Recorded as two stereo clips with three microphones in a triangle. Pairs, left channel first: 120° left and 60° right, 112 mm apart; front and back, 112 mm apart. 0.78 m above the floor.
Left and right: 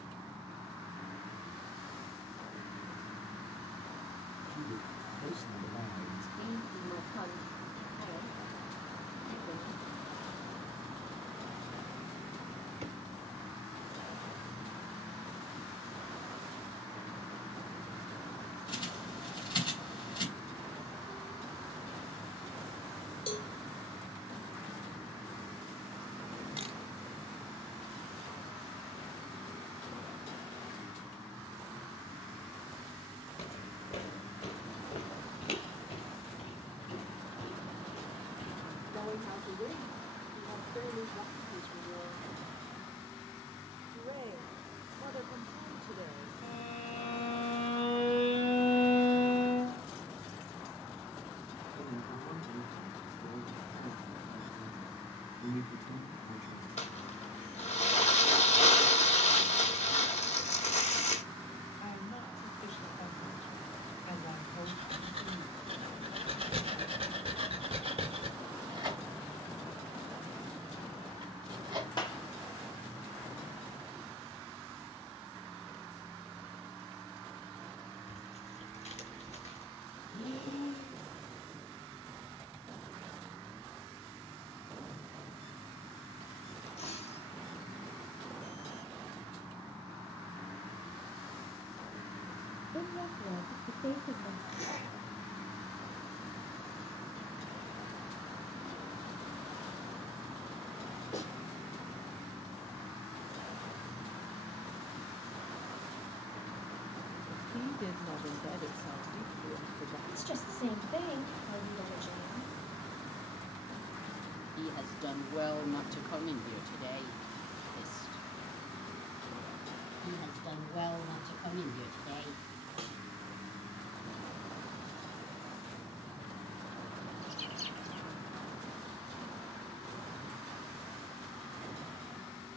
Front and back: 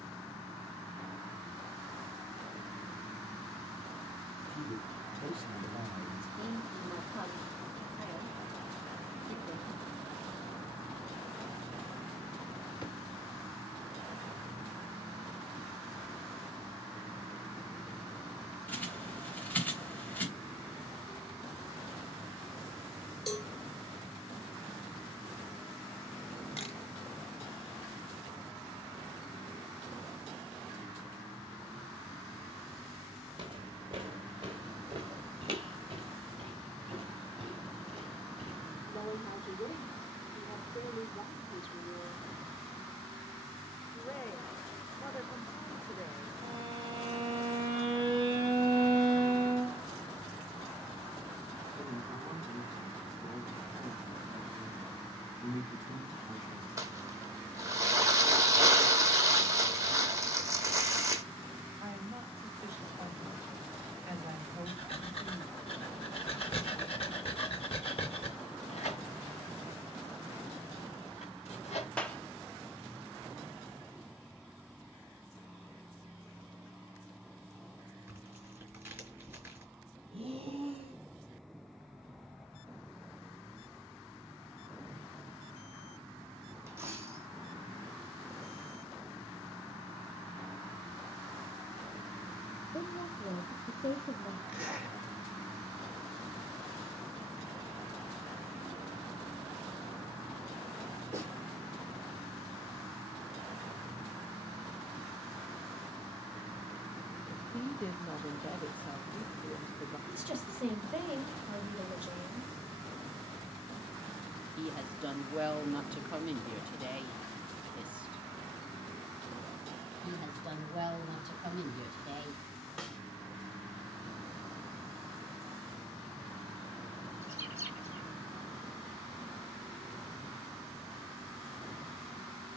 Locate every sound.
4.5 s a man speaking: 135° left, 3.5 m
6.4 s a woman speaking: 85° left, 2 m
12.8 s a drawer: 45° right, 1.1 m
18.7 s a bird: 75° left, 3 m
23.3 s a cowbell: 90° left, 3.5 m
26.6 s a camera shutter: 25° right, 2.0 m
33.4 s footsteps: 135° left, 2 m; by 38.8 s 140° left, 5 m
38.9 s a woman speaking: 45° left, 2.5 m
43.9 s a woman speaking: 65° right, 0.8 m
46.4 s a violin: 125° left, 4.5 m
51.8 s a man speaking: 115° left, 5.5 m
56.8 s crumpling: 120° left, 2 m
61.8 s a woman speaking: 115° left, 4 m
64.7 s breathing: 30° right, 2.0 m
68.4 s tearing paper: 10° right, 2.5 m
72.0 s a clap: 80° left, 1.7 m
78.1 s tearing paper: 110° left, 4.5 m
80.1 s breathing: 150° left, 4 m
86.7 s a dropped coin: 115° left, 2 m
92.7 s a woman speaking: 50° left, 1.0 m
94.5 s a zipper: 105° left, 4 m
101.1 s a snare drum: 115° left, 5.5 m
107.3 s a woman speaking: 55° left, 0.6 m
110.1 s a woman speaking: 105° left, 3.5 m
114.6 s a woman speaking: 110° left, 1.2 m
120.0 s a woman speaking: 130° left, 5.5 m
122.8 s a snare drum: 85° right, 0.7 m
127.2 s a bird: 115° left, 6 m